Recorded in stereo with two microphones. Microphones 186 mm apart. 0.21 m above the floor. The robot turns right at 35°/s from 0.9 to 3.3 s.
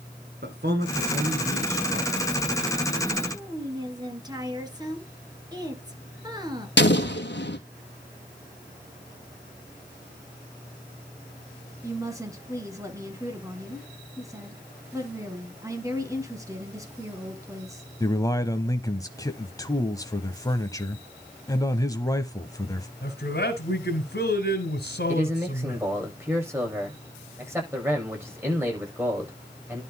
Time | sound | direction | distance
0.4 | a man speaking | 100° right | 3 m
3.3 | a woman speaking | 20° right (ahead or behind) | 3.5 m
6.8 | an explosion | 70° left (ahead or behind) | 1.9 m
11.8 | a woman speaking | 15° right (ahead or behind) | 2.5 m
18.0 | a man speaking | 20° left (ahead or behind) | 1.0 m
23.0 | a man speaking | 55° left (ahead or behind) | 3 m
25.1 | a man speaking | 10° right (ahead or behind) | 8.5 m